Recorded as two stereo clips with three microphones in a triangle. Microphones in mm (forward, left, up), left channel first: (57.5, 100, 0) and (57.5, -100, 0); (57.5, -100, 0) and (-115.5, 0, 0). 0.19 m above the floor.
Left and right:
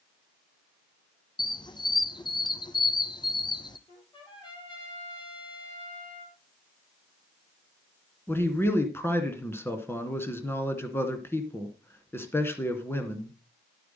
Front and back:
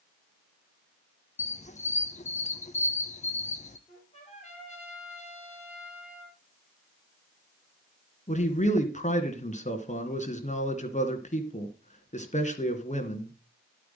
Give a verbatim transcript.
What he really prided himself on was his knowledge of other people, especially of women.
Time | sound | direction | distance
1.4 | a squeak | 20° left | 0.8 m
3.9 | a trumpet | 25° left | 5 m
8.3 | a man speaking | 15° left | 1.9 m